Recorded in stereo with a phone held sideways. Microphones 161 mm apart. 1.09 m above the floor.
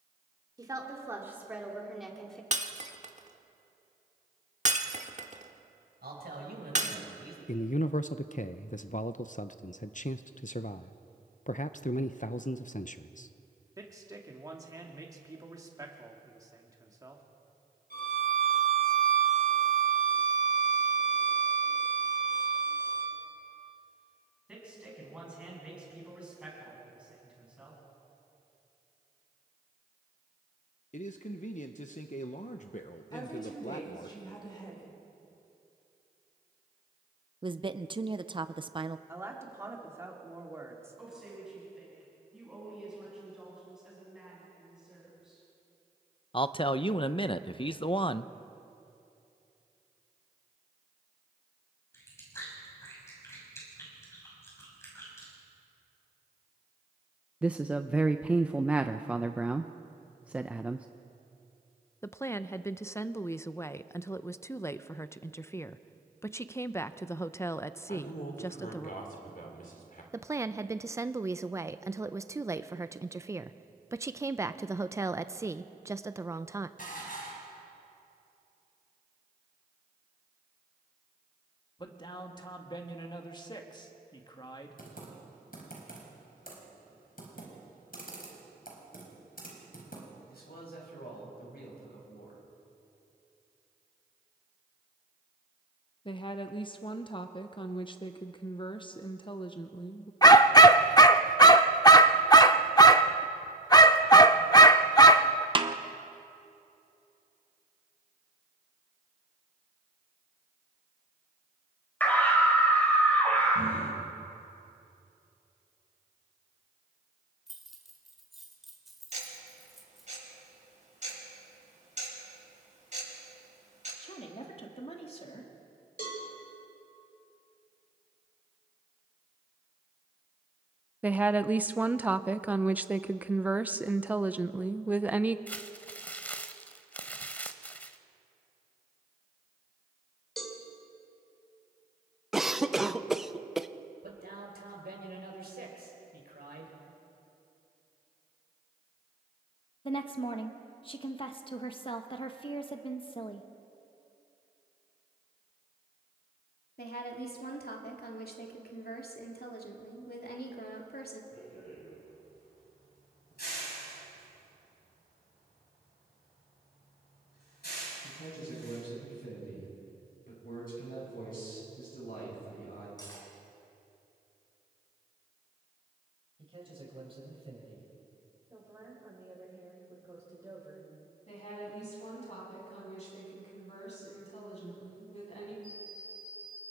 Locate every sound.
0.6 s a woman speaking: 25° right (ahead or behind), 3 m; by 2.4 s 5° left (ahead or behind), 3 m
2.5 s breaking glass: 50° right (ahead or behind), 1.1 m
6.0 s a man speaking: 85° right, 5.5 m
7.5 s a man speaking: 55° left (ahead or behind), 0.5 m
13.8 s a man speaking: 20° right (ahead or behind), 2 m
17.9 s a violin: 80° left, 6 m
24.5 s a man speaking: 5° right (ahead or behind), 8 m
30.9 s a man speaking: 50° left (ahead or behind), 0.7 m
33.1 s a woman speaking: 25° left (ahead or behind), 5 m
37.4 s a woman speaking: 30° right (ahead or behind), 0.6 m
39.1 s a woman speaking: 15° right (ahead or behind), 2.5 m
41.0 s a woman speaking: 5° right (ahead or behind), 9.5 m
46.3 s a man speaking: 35° left (ahead or behind), 0.5 m
51.9 s chewing: 15° left (ahead or behind), 6 m
57.4 s a man speaking: 10° right (ahead or behind), 0.5 m
62.0 s a woman speaking: 15° left (ahead or behind), 0.5 m
67.9 s a man speaking: 60° left (ahead or behind), 3.5 m
70.1 s a woman speaking: 20° right (ahead or behind), 0.6 m
76.8 s dishes clattering: 60° left (ahead or behind), 5 m
81.8 s a man speaking: 30° left (ahead or behind), 1.8 m
84.8 s typing on a keyboard: 65° left (ahead or behind), 4.5 m
90.3 s a man speaking: 75° left (ahead or behind), 6.5 m
96.0 s a woman speaking: 30° left (ahead or behind), 0.7 m
100.2 s a dog barking: 25° left (ahead or behind), 0.7 m
105.5 s a snare drum: 30° right (ahead or behind), 0.9 m
112.0 s a scream: 10° left (ahead or behind), 5.5 m
117.5 s keys jangling: centre (ahead or behind), 3 m
119.1 s ticking: 50° right (ahead or behind), 6 m
124.0 s a woman speaking: 40° left (ahead or behind), 2.5 m
126.0 s a cowbell: 60° right (ahead or behind), 6.5 m
131.0 s a woman speaking: 10° right (ahead or behind), 0.6 m
135.5 s crumpling: 10° left (ahead or behind), 0.9 m
140.4 s a cowbell: centre (ahead or behind), 3 m
142.3 s a cough: centre (ahead or behind), 0.8 m
144.0 s a man speaking: 75° right (ahead or behind), 4 m
149.8 s a woman speaking: 35° left (ahead or behind), 1.3 m
156.8 s a woman speaking: 75° left (ahead or behind), 2.5 m
161.3 s a rattle: 80° left, 9 m
168.0 s a man speaking: 65° left (ahead or behind), 9.5 m
173.0 s cutlery clinking: 25° left (ahead or behind), 5.5 m
176.4 s a man speaking: 35° right (ahead or behind), 6 m
178.5 s a woman speaking: 20° right (ahead or behind), 5 m
181.3 s a woman speaking: 45° left (ahead or behind), 9.5 m
185.6 s an alarm clock: 55° left (ahead or behind), 9 m